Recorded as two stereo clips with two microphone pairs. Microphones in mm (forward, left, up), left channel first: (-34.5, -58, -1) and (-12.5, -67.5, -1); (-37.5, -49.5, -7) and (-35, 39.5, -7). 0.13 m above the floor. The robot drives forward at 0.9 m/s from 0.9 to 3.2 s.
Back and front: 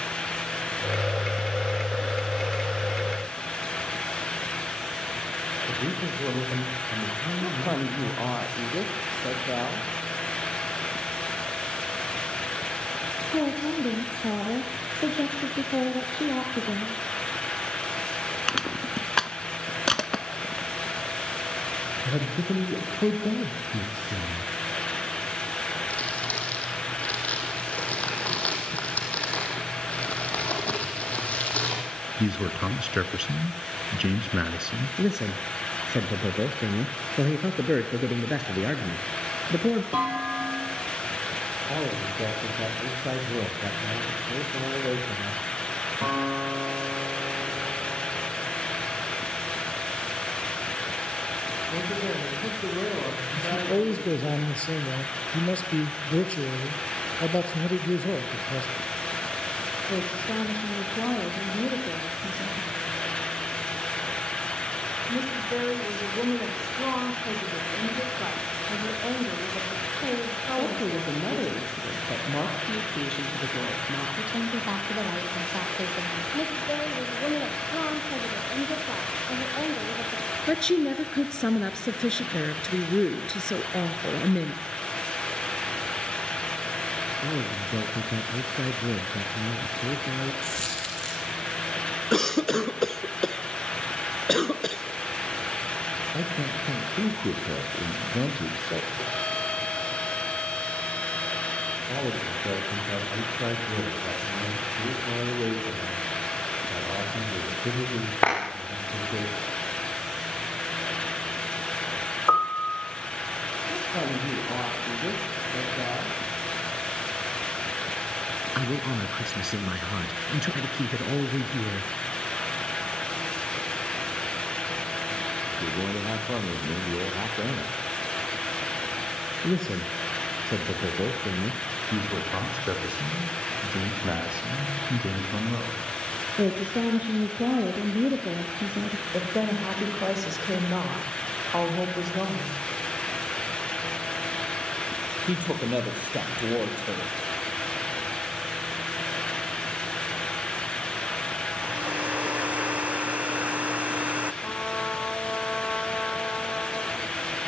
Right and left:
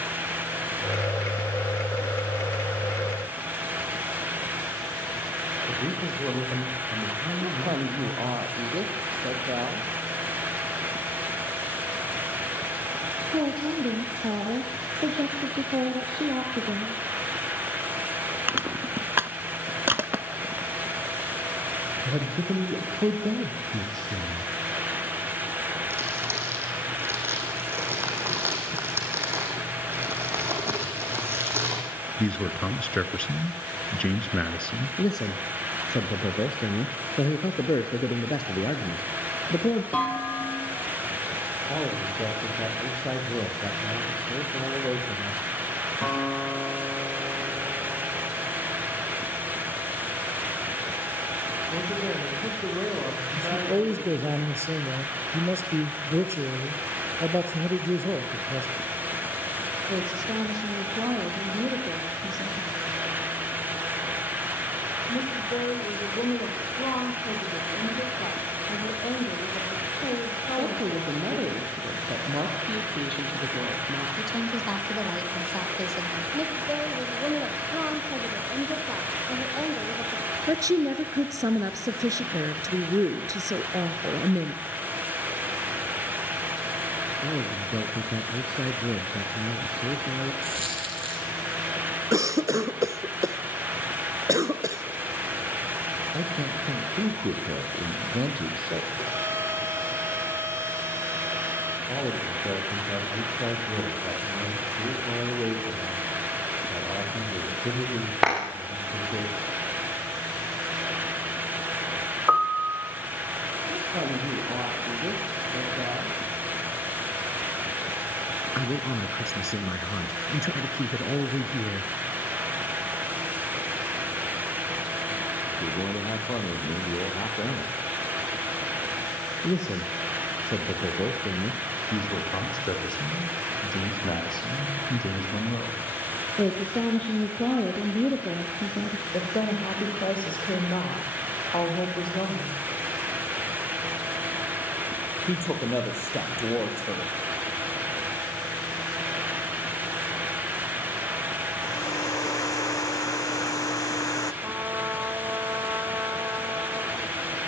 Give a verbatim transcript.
When you are eating, sit down. For attending, travelers suggested to fold the oxygen. Practically forgot this thing. These were Thomas Jefferson, James Madison. Listen, said the provost, for he felt the birds were getting the best of the argument. The poor... All of them felt that that outside world that now was so far away from us. Once again, he took the rail off. He always goes on in the same way. He must be virtually about two hundred years old at present. It's astonishingly quiet and beautiful, he said. Missus Berry was a woman of strong prejudice in her class, and her anger was of the cold, Pepper was another incident that marked the occasion to the girl. Ma. He turned his back to the light and sat facing her. Missus Berry was a woman of strong prejudice in her class, and her anger was of the... But she never could summon up sufficient nerve to be rude to so awful a mimic. All of them dealt with that outside world that now was so far... I can't think who could have invented such... All of them dealt with that outside world that now was so far away from us that often they couldn't reach even for fish. When you are eating, sit down. I will honor Christmas in my heart and try to keep it all the year. If you're going to have fun with me, you'll have to earn it. Listen, said the provost gentleman. These were Thomas Jefferson, James Madison, and James Monroe. It's astonishingly quiet and beautiful, he said. If then a happy crisis came not, all hope was gone. He took another step towards her.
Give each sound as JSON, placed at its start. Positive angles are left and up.
{"t": 5.7, "sound": "a man speaking", "azimuth_deg": -5, "distance_m": 6.0}
{"t": 7.4, "sound": "a woman speaking", "azimuth_deg": 95, "distance_m": 4.0}
{"t": 13.3, "sound": "a woman speaking", "azimuth_deg": 120, "distance_m": 4.0}
{"t": 18.5, "sound": "crushing", "azimuth_deg": 120, "distance_m": 0.7}
{"t": 22.0, "sound": "a man speaking", "azimuth_deg": 135, "distance_m": 4.5}
{"t": 25.9, "sound": "crumpling", "azimuth_deg": 150, "distance_m": 6.0}
{"t": 32.2, "sound": "a man speaking", "azimuth_deg": -25, "distance_m": 1.4}
{"t": 35.0, "sound": "a man speaking", "azimuth_deg": -90, "distance_m": 2.0}
{"t": 39.9, "sound": "a clunk", "azimuth_deg": -15, "distance_m": 4.0}
{"t": 41.7, "sound": "a man speaking", "azimuth_deg": -15, "distance_m": 7.0}
{"t": 46.0, "sound": "a guitar", "azimuth_deg": -10, "distance_m": 9.5}
{"t": 51.7, "sound": "a man speaking", "azimuth_deg": 170, "distance_m": 9.0}
{"t": 53.4, "sound": "a man speaking", "azimuth_deg": 145, "distance_m": 2.5}
{"t": 59.9, "sound": "a woman speaking", "azimuth_deg": 130, "distance_m": 6.0}
{"t": 65.1, "sound": "a woman speaking", "azimuth_deg": -110, "distance_m": 8.0}
{"t": 70.6, "sound": "a woman speaking", "azimuth_deg": 105, "distance_m": 3.5}
{"t": 74.2, "sound": "a woman speaking", "azimuth_deg": 0, "distance_m": 5.0}
{"t": 76.3, "sound": "a woman speaking", "azimuth_deg": 165, "distance_m": 5.0}
{"t": 80.5, "sound": "a woman speaking", "azimuth_deg": 115, "distance_m": 1.9}
{"t": 87.2, "sound": "a man speaking", "azimuth_deg": 175, "distance_m": 1.7}
{"t": 90.4, "sound": "a dropped coin", "azimuth_deg": 90, "distance_m": 3.0}
{"t": 92.1, "sound": "a cough", "azimuth_deg": 95, "distance_m": 1.5}
{"t": 96.1, "sound": "a man speaking", "azimuth_deg": 70, "distance_m": 3.5}
{"t": 99.0, "sound": "a violin", "azimuth_deg": 145, "distance_m": 1.8}
{"t": 101.9, "sound": "a man speaking", "azimuth_deg": -15, "distance_m": 9.5}
{"t": 108.2, "sound": "a clap", "azimuth_deg": 175, "distance_m": 9.0}
{"t": 112.3, "sound": "a piano", "azimuth_deg": 165, "distance_m": 5.0}
{"t": 113.7, "sound": "a woman speaking", "azimuth_deg": 110, "distance_m": 6.5}
{"t": 118.5, "sound": "a man speaking", "azimuth_deg": -70, "distance_m": 1.6}
{"t": 125.5, "sound": "a man speaking", "azimuth_deg": -60, "distance_m": 4.0}
{"t": 129.4, "sound": "a man speaking", "azimuth_deg": -145, "distance_m": 3.0}
{"t": 131.9, "sound": "a man speaking", "azimuth_deg": -60, "distance_m": 5.5}
{"t": 136.4, "sound": "a woman speaking", "azimuth_deg": -20, "distance_m": 3.5}
{"t": 139.1, "sound": "a woman speaking", "azimuth_deg": -110, "distance_m": 7.0}
{"t": 145.3, "sound": "a man speaking", "azimuth_deg": -30, "distance_m": 4.0}
{"t": 151.6, "sound": "a hair dryer", "azimuth_deg": -45, "distance_m": 1.5}
{"t": 154.4, "sound": "a trumpet", "azimuth_deg": 150, "distance_m": 4.5}